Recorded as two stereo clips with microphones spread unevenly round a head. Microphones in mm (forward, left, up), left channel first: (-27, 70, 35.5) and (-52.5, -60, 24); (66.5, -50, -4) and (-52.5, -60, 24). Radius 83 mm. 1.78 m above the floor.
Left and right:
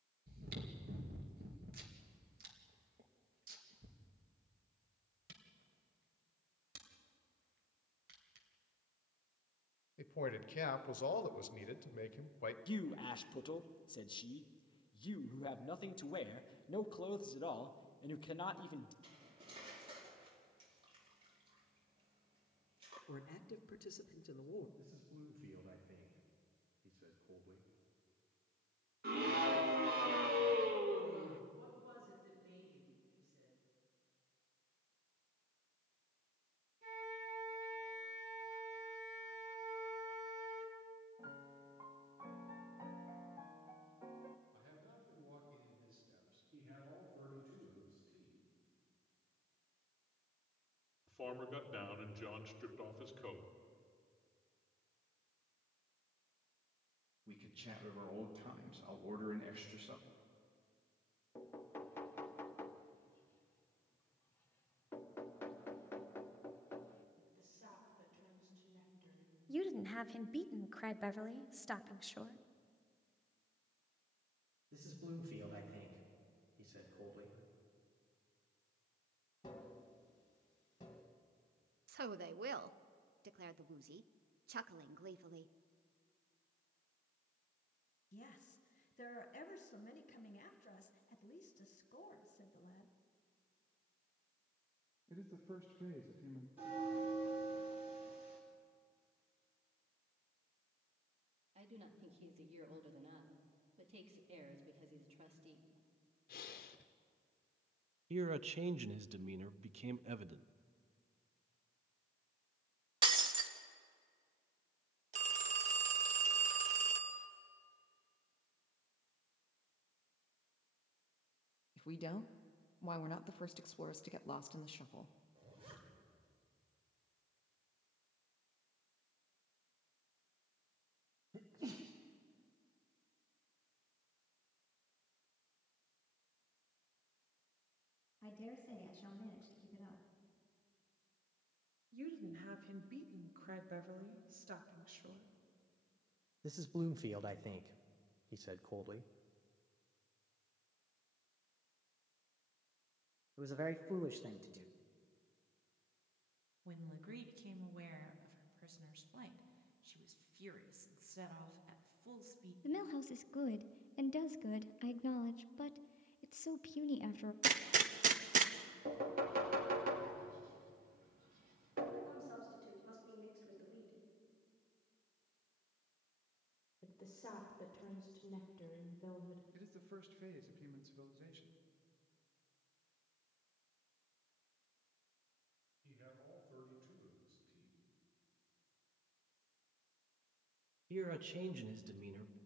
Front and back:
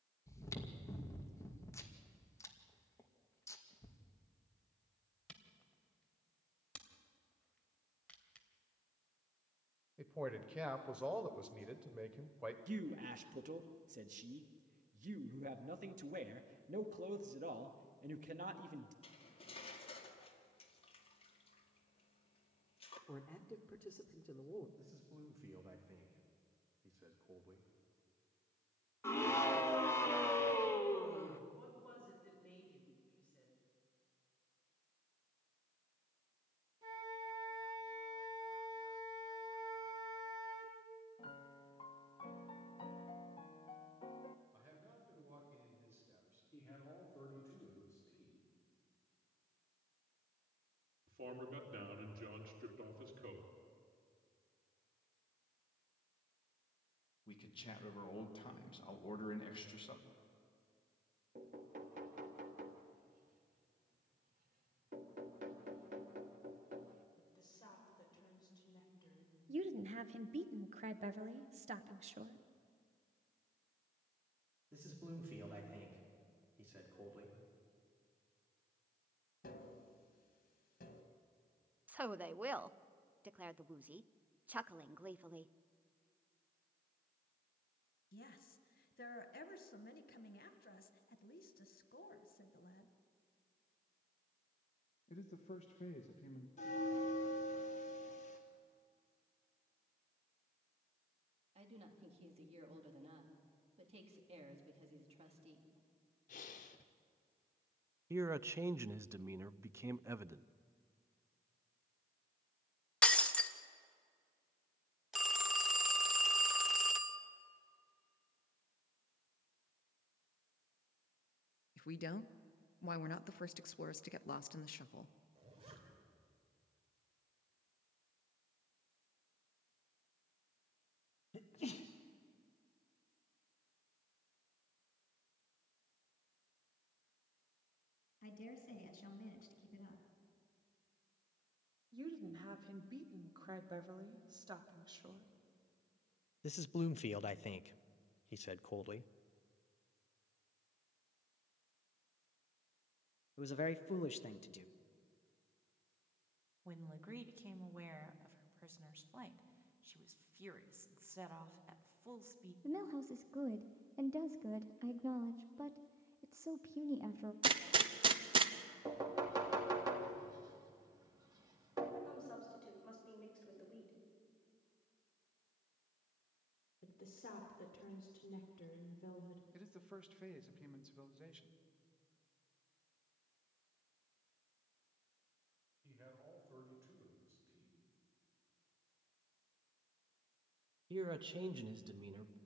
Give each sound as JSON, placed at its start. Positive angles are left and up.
{"t": 0.3, "sound": "chewing", "azimuth_deg": -65, "distance_m": 2.5}
{"t": 5.3, "sound": "a camera shutter", "azimuth_deg": -85, "distance_m": 2.5}
{"t": 10.0, "sound": "a man speaking", "azimuth_deg": 100, "distance_m": 1.1}
{"t": 12.7, "sound": "a man speaking", "azimuth_deg": 135, "distance_m": 1.0}
{"t": 19.0, "sound": "cutlery clinking", "azimuth_deg": -40, "distance_m": 2.5}
{"t": 23.1, "sound": "a man speaking", "azimuth_deg": 90, "distance_m": 0.9}
{"t": 24.8, "sound": "a man speaking", "azimuth_deg": -115, "distance_m": 2.5}
{"t": 29.0, "sound": "a scream", "azimuth_deg": -65, "distance_m": 2.5}
{"t": 31.5, "sound": "a woman speaking", "azimuth_deg": -80, "distance_m": 7.0}
{"t": 36.8, "sound": "a flute", "azimuth_deg": -130, "distance_m": 4.5}
{"t": 41.2, "sound": "a piano", "azimuth_deg": -30, "distance_m": 1.3}
{"t": 44.5, "sound": "a man speaking", "azimuth_deg": -105, "distance_m": 7.0}
{"t": 46.5, "sound": "a man speaking", "azimuth_deg": -65, "distance_m": 5.5}
{"t": 51.1, "sound": "a man speaking", "azimuth_deg": 170, "distance_m": 3.5}
{"t": 57.3, "sound": "a man speaking", "azimuth_deg": -40, "distance_m": 2.5}
{"t": 61.4, "sound": "knocking", "azimuth_deg": 150, "distance_m": 1.5}
{"t": 67.2, "sound": "a woman speaking", "azimuth_deg": -50, "distance_m": 8.0}
{"t": 69.5, "sound": "a woman speaking", "azimuth_deg": 165, "distance_m": 1.0}
{"t": 74.7, "sound": "a man speaking", "azimuth_deg": -105, "distance_m": 4.5}
{"t": 79.4, "sound": "tapping", "azimuth_deg": 15, "distance_m": 2.0}
{"t": 81.9, "sound": "a woman speaking", "azimuth_deg": -105, "distance_m": 0.6}
{"t": 88.1, "sound": "a woman speaking", "azimuth_deg": 30, "distance_m": 1.5}
{"t": 95.1, "sound": "a man speaking", "azimuth_deg": -25, "distance_m": 1.6}
{"t": 96.6, "sound": "a bell", "azimuth_deg": -20, "distance_m": 3.5}
{"t": 101.5, "sound": "a woman speaking", "azimuth_deg": -145, "distance_m": 3.5}
{"t": 106.3, "sound": "breathing", "azimuth_deg": 45, "distance_m": 1.0}
{"t": 108.1, "sound": "a man speaking", "azimuth_deg": -130, "distance_m": 0.5}
{"t": 113.0, "sound": "breaking glass", "azimuth_deg": -95, "distance_m": 1.1}
{"t": 115.1, "sound": "a phone ringing", "azimuth_deg": -105, "distance_m": 1.2}
{"t": 121.8, "sound": "a woman speaking", "azimuth_deg": 25, "distance_m": 0.6}
{"t": 125.3, "sound": "a zipper", "azimuth_deg": -150, "distance_m": 3.5}
{"t": 131.3, "sound": "a sneeze", "azimuth_deg": -30, "distance_m": 0.9}
{"t": 138.2, "sound": "a woman speaking", "azimuth_deg": 0, "distance_m": 3.5}
{"t": 141.9, "sound": "a woman speaking", "azimuth_deg": -120, "distance_m": 2.5}
{"t": 146.4, "sound": "a man speaking", "azimuth_deg": -30, "distance_m": 0.5}
{"t": 153.4, "sound": "a man speaking", "azimuth_deg": -25, "distance_m": 0.9}
{"t": 156.7, "sound": "a woman speaking", "azimuth_deg": -105, "distance_m": 1.9}
{"t": 162.6, "sound": "a woman speaking", "azimuth_deg": 110, "distance_m": 0.8}
{"t": 167.4, "sound": "a gunshot", "azimuth_deg": -130, "distance_m": 1.1}
{"t": 168.8, "sound": "knocking", "azimuth_deg": -120, "distance_m": 3.0}
{"t": 172.1, "sound": "a woman speaking", "azimuth_deg": -80, "distance_m": 7.5}
{"t": 176.8, "sound": "a woman speaking", "azimuth_deg": 10, "distance_m": 1.8}
{"t": 179.5, "sound": "a man speaking", "azimuth_deg": -95, "distance_m": 2.0}
{"t": 185.8, "sound": "a man speaking", "azimuth_deg": -110, "distance_m": 8.0}
{"t": 190.9, "sound": "a man speaking", "azimuth_deg": -125, "distance_m": 1.1}